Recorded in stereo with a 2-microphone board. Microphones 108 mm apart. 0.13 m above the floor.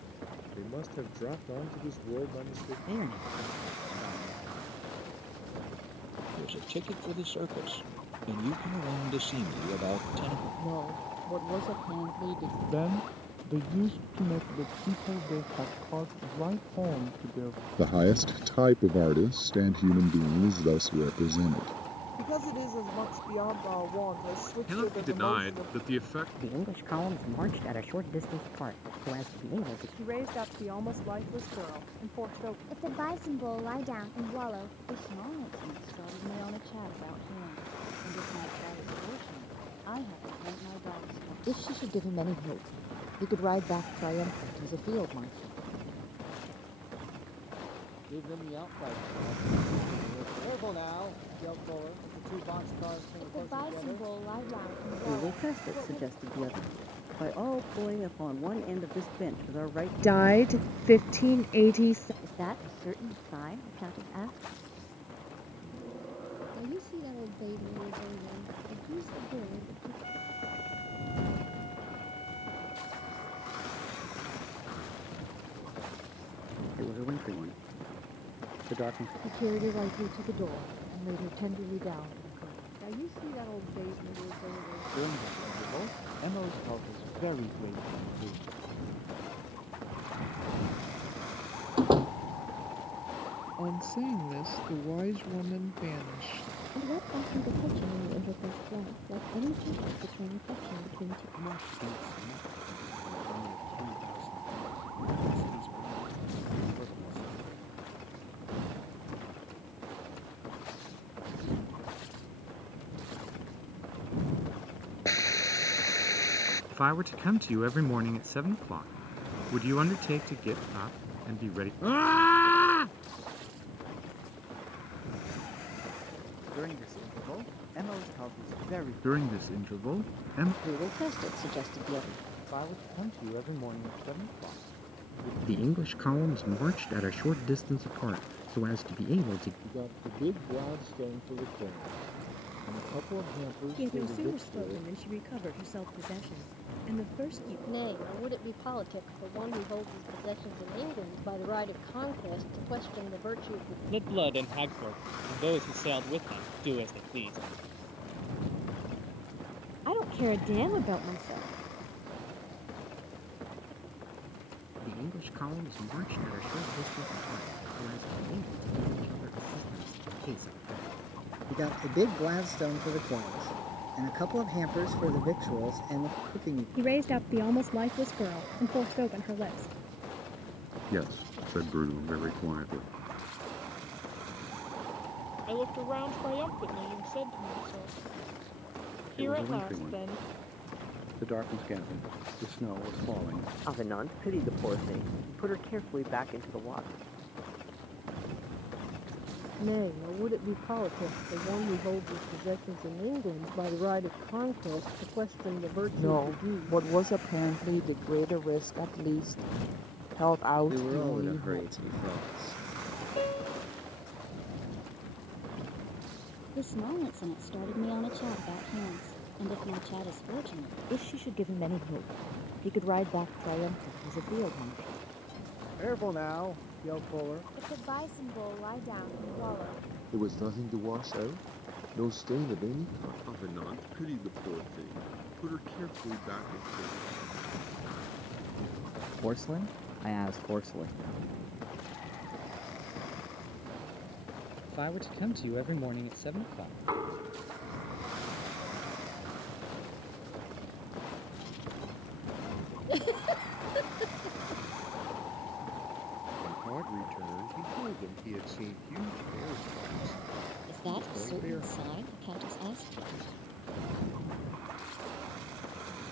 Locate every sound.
0.6 s a man speaking: 40° left (ahead or behind)
2.9 s a man speaking: 75° right (ahead or behind)
6.4 s a man speaking: 70° right (ahead or behind)
10.6 s a woman speaking: 45° left (ahead or behind)
12.7 s a man speaking: 5° right (ahead or behind)
17.8 s a man speaking: 45° right (ahead or behind)
22.2 s a woman speaking: 65° left (ahead or behind)
24.7 s a man speaking: centre (ahead or behind)
26.4 s a man speaking: 20° left (ahead or behind)
30.0 s a woman speaking: 20° right (ahead or behind)
32.7 s a woman speaking: 5° right (ahead or behind)
34.9 s a woman speaking: 45° left (ahead or behind)
41.5 s a woman speaking: 50° left (ahead or behind)
48.1 s a man speaking: 10° left (ahead or behind)
50.4 s a man speaking: 75° left (ahead or behind)
53.2 s a woman speaking: 45° left (ahead or behind)
55.0 s a woman speaking: 10° left (ahead or behind)
60.0 s a woman speaking: 25° left (ahead or behind)
62.2 s a woman speaking: 5° left (ahead or behind)
66.5 s a woman speaking: 40° right (ahead or behind)
70.0 s a trumpet: 80° left
76.8 s a man speaking: 15° right (ahead or behind)
79.2 s a woman speaking: 35° right (ahead or behind)
82.8 s a woman speaking: 30° left (ahead or behind)
85.0 s a man speaking: 70° left (ahead or behind)
91.8 s a door slam: 50° right (ahead or behind)
93.6 s a woman speaking: 10° left (ahead or behind)
96.8 s a woman speaking: 60° right (ahead or behind)
101.4 s a man speaking: 65° left (ahead or behind)
115.0 s a hiss: 30° left (ahead or behind)
116.7 s a man speaking: 20° right (ahead or behind)
121.8 s a scream: 20° left (ahead or behind)
126.5 s a man speaking: 5° left (ahead or behind)
129.0 s a man speaking: 20° right (ahead or behind)
130.6 s a woman speaking: centre (ahead or behind)
132.4 s a man speaking: 70° left (ahead or behind)
135.4 s a man speaking: 10° left (ahead or behind)
139.6 s a man speaking: 45° right (ahead or behind)
143.8 s a woman speaking: 5° right (ahead or behind)
147.7 s a woman speaking: 45° left (ahead or behind)
153.9 s a man speaking: 65° right (ahead or behind)
159.8 s a woman speaking: 65° right (ahead or behind)
164.8 s a man speaking: 15° right (ahead or behind)
171.5 s a man speaking: 35° right (ahead or behind)
176.8 s a woman speaking: 25° right (ahead or behind)
180.9 s a man speaking: 30° right (ahead or behind)
185.5 s a woman speaking: 10° left (ahead or behind)
189.2 s a man speaking: 5° right (ahead or behind)
193.7 s a man speaking: 15° left (ahead or behind)
199.6 s a woman speaking: 40° right (ahead or behind)
206.0 s a woman speaking: 45° left (ahead or behind)
210.7 s a man speaking: 40° right (ahead or behind)
213.2 s a piano: 65° left (ahead or behind)
216.6 s a woman speaking: 65° left (ahead or behind)
220.9 s a woman speaking: 80° left
225.8 s a man speaking: 25° left (ahead or behind)
227.6 s a woman speaking: 45° left (ahead or behind)
230.1 s a man speaking: 40° right (ahead or behind)
233.2 s a man speaking: centre (ahead or behind)
239.2 s a man speaking: 10° left (ahead or behind)
244.7 s a man speaking: 55° left (ahead or behind)
246.8 s knocking: 35° right (ahead or behind)
252.9 s a giggle: 55° left (ahead or behind)
256.4 s a man speaking: centre (ahead or behind)
260.7 s a woman speaking: 55° right (ahead or behind)